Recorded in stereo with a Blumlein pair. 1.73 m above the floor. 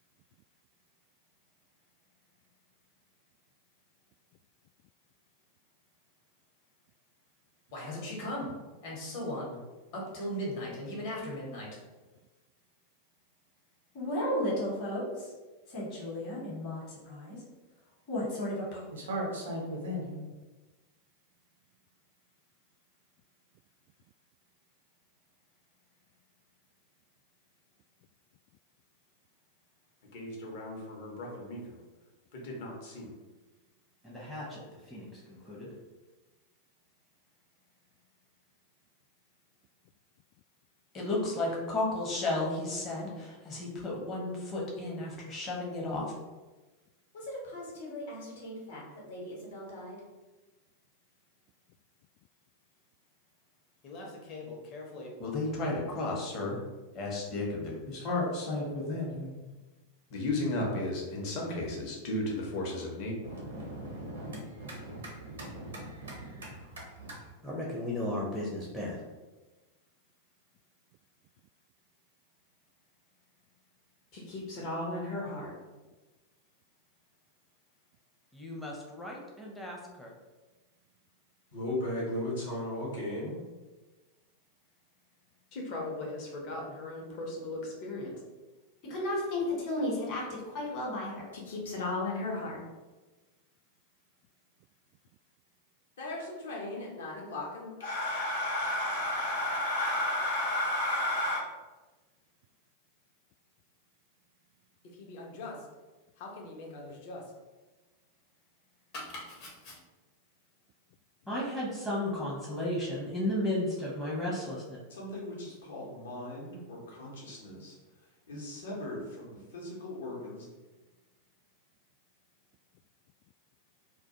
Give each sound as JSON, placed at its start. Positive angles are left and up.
{"t": 7.7, "sound": "a man speaking", "azimuth_deg": 50, "distance_m": 0.9}
{"t": 13.9, "sound": "a woman speaking", "azimuth_deg": 40, "distance_m": 1.0}
{"t": 18.9, "sound": "a man speaking", "azimuth_deg": -65, "distance_m": 0.7}
{"t": 30.0, "sound": "a man speaking", "azimuth_deg": 50, "distance_m": 0.7}
{"t": 34.0, "sound": "a man speaking", "azimuth_deg": 5, "distance_m": 0.6}
{"t": 41.0, "sound": "a woman speaking", "azimuth_deg": 30, "distance_m": 0.7}
{"t": 47.1, "sound": "a woman speaking", "azimuth_deg": 65, "distance_m": 0.9}
{"t": 53.8, "sound": "a man speaking", "azimuth_deg": 35, "distance_m": 0.7}
{"t": 55.2, "sound": "a man speaking", "azimuth_deg": 30, "distance_m": 0.7}
{"t": 57.9, "sound": "a man speaking", "azimuth_deg": 35, "distance_m": 0.9}
{"t": 60.1, "sound": "a man speaking", "azimuth_deg": 45, "distance_m": 0.7}
{"t": 63.2, "sound": "a bell", "azimuth_deg": -65, "distance_m": 0.6}
{"t": 67.4, "sound": "a man speaking", "azimuth_deg": -5, "distance_m": 0.5}
{"t": 74.1, "sound": "a woman speaking", "azimuth_deg": 40, "distance_m": 0.6}
{"t": 78.3, "sound": "a woman speaking", "azimuth_deg": 5, "distance_m": 0.6}
{"t": 81.5, "sound": "a man speaking", "azimuth_deg": 65, "distance_m": 1.0}
{"t": 85.5, "sound": "a woman speaking", "azimuth_deg": 45, "distance_m": 0.7}
{"t": 88.8, "sound": "a woman speaking", "azimuth_deg": 40, "distance_m": 1.1}
{"t": 91.3, "sound": "a woman speaking", "azimuth_deg": 60, "distance_m": 0.7}
{"t": 96.0, "sound": "a woman speaking", "azimuth_deg": 60, "distance_m": 0.7}
{"t": 97.8, "sound": "breathing", "azimuth_deg": 60, "distance_m": 0.7}
{"t": 104.8, "sound": "a man speaking", "azimuth_deg": 50, "distance_m": 0.6}
{"t": 108.9, "sound": "chopping", "azimuth_deg": 40, "distance_m": 0.7}
{"t": 111.3, "sound": "a woman speaking", "azimuth_deg": 5, "distance_m": 0.6}
{"t": 114.9, "sound": "a man speaking", "azimuth_deg": 65, "distance_m": 0.8}